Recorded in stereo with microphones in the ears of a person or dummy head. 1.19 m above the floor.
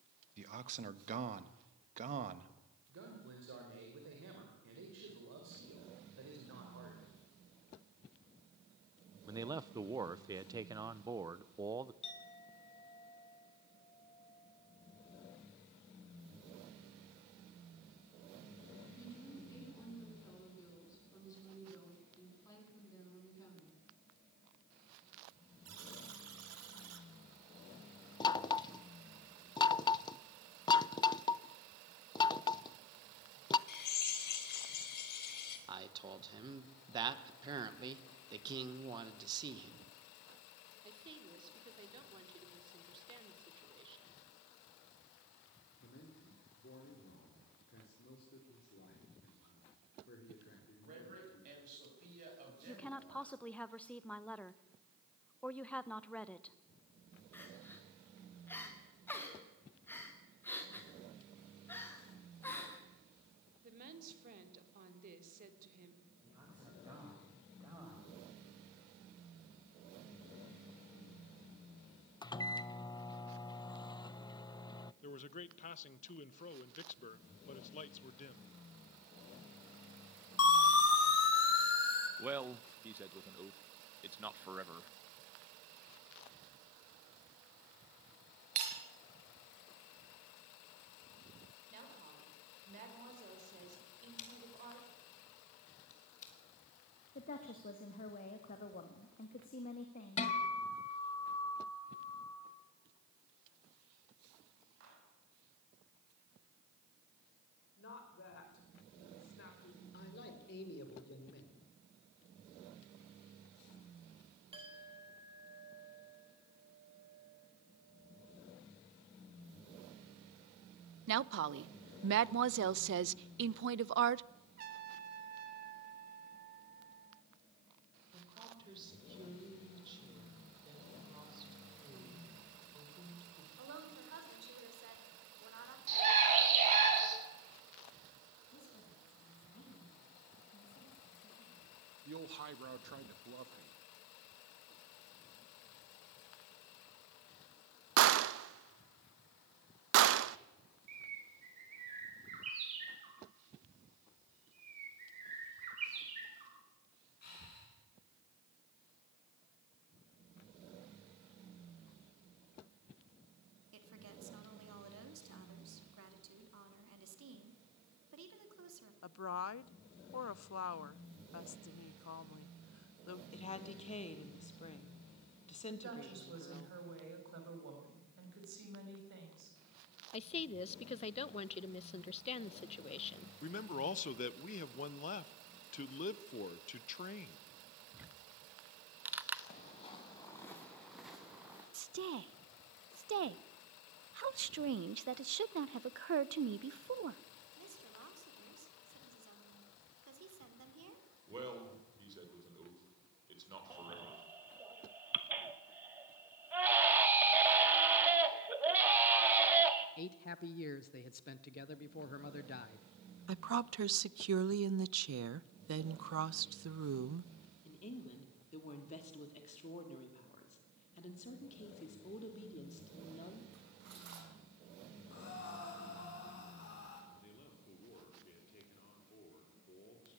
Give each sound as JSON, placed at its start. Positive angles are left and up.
{"t": 0.4, "sound": "a man speaking", "side_deg": -45, "distance_m": 1.2}
{"t": 2.9, "sound": "a man speaking", "side_deg": -65, "distance_m": 4.0}
{"t": 9.2, "sound": "a man speaking", "side_deg": -10, "distance_m": 0.5}
{"t": 12.0, "sound": "a clink", "side_deg": 30, "distance_m": 3.5}
{"t": 19.0, "sound": "a woman speaking", "side_deg": 15, "distance_m": 10.0}
{"t": 25.6, "sound": "a buzzer", "side_deg": -75, "distance_m": 3.0}
{"t": 28.2, "sound": "knocking", "side_deg": 25, "distance_m": 0.6}
{"t": 33.7, "sound": "a drill", "side_deg": 50, "distance_m": 2.5}
{"t": 35.7, "sound": "a man speaking", "side_deg": -25, "distance_m": 1.3}
{"t": 40.8, "sound": "a woman speaking", "side_deg": -30, "distance_m": 3.0}
{"t": 45.8, "sound": "a man speaking", "side_deg": 55, "distance_m": 4.5}
{"t": 50.9, "sound": "a man speaking", "side_deg": -50, "distance_m": 8.0}
{"t": 52.7, "sound": "a woman speaking", "side_deg": 10, "distance_m": 0.9}
{"t": 57.3, "sound": "crying", "side_deg": 10, "distance_m": 3.5}
{"t": 63.6, "sound": "a woman speaking", "side_deg": -50, "distance_m": 2.5}
{"t": 66.2, "sound": "a man speaking", "side_deg": -15, "distance_m": 5.0}
{"t": 72.2, "sound": "a microwave", "side_deg": 25, "distance_m": 0.5}
{"t": 75.0, "sound": "a man speaking", "side_deg": 35, "distance_m": 1.0}
{"t": 80.4, "sound": "a siren", "side_deg": 85, "distance_m": 3.5}
{"t": 82.2, "sound": "a man speaking", "side_deg": -10, "distance_m": 0.6}
{"t": 88.5, "sound": "breaking glass", "side_deg": -45, "distance_m": 5.0}
{"t": 91.7, "sound": "a woman speaking", "side_deg": -50, "distance_m": 5.5}
{"t": 94.2, "sound": "scissors", "side_deg": 40, "distance_m": 3.0}
{"t": 97.2, "sound": "a woman speaking", "side_deg": 45, "distance_m": 1.5}
{"t": 100.2, "sound": "a guitar", "side_deg": 35, "distance_m": 2.0}
{"t": 104.8, "sound": "a gunshot", "side_deg": -80, "distance_m": 7.5}
{"t": 107.8, "sound": "a woman speaking", "side_deg": 65, "distance_m": 5.0}
{"t": 109.9, "sound": "a man speaking", "side_deg": 55, "distance_m": 4.5}
{"t": 114.5, "sound": "a clink", "side_deg": -25, "distance_m": 3.5}
{"t": 121.1, "sound": "a woman speaking", "side_deg": -70, "distance_m": 0.6}
{"t": 124.6, "sound": "a trumpet", "side_deg": -40, "distance_m": 1.0}
{"t": 128.1, "sound": "a woman speaking", "side_deg": -30, "distance_m": 5.5}
{"t": 133.6, "sound": "a woman speaking", "side_deg": -60, "distance_m": 4.5}
{"t": 135.9, "sound": "a scream", "side_deg": -45, "distance_m": 10.0}
{"t": 138.5, "sound": "a woman speaking", "side_deg": 45, "distance_m": 8.0}
{"t": 142.1, "sound": "a man speaking", "side_deg": -55, "distance_m": 1.1}
{"t": 148.0, "sound": "a gunshot", "side_deg": -65, "distance_m": 0.7}
{"t": 150.9, "sound": "a bird", "side_deg": -45, "distance_m": 6.0}
{"t": 157.2, "sound": "breathing", "side_deg": 55, "distance_m": 7.0}
{"t": 163.7, "sound": "a woman speaking", "side_deg": -80, "distance_m": 3.0}
{"t": 169.0, "sound": "a woman speaking", "side_deg": 85, "distance_m": 0.5}
{"t": 173.3, "sound": "a woman speaking", "side_deg": 40, "distance_m": 1.5}
{"t": 175.7, "sound": "a woman speaking", "side_deg": -55, "distance_m": 5.5}
{"t": 180.1, "sound": "a woman speaking", "side_deg": 30, "distance_m": 0.6}
{"t": 183.4, "sound": "a man speaking", "side_deg": 35, "distance_m": 0.6}
{"t": 187.9, "sound": "ticking", "side_deg": -5, "distance_m": 0.8}
{"t": 189.5, "sound": "footsteps", "side_deg": 35, "distance_m": 3.0}
{"t": 191.7, "sound": "a woman speaking", "side_deg": -55, "distance_m": 0.5}
{"t": 197.6, "sound": "a woman speaking", "side_deg": -85, "distance_m": 3.0}
{"t": 201.3, "sound": "a man speaking", "side_deg": -25, "distance_m": 5.0}
{"t": 203.7, "sound": "a baby crying", "side_deg": -15, "distance_m": 2.0}
{"t": 210.0, "sound": "a man speaking", "side_deg": 45, "distance_m": 0.8}
{"t": 213.3, "sound": "a woman speaking", "side_deg": -85, "distance_m": 0.6}
{"t": 217.7, "sound": "a woman speaking", "side_deg": 35, "distance_m": 2.5}
{"t": 223.5, "sound": "cutlery clinking", "side_deg": -55, "distance_m": 6.5}
{"t": 225.1, "sound": "breathing", "side_deg": 65, "distance_m": 5.5}
{"t": 227.1, "sound": "a man speaking", "side_deg": 45, "distance_m": 3.5}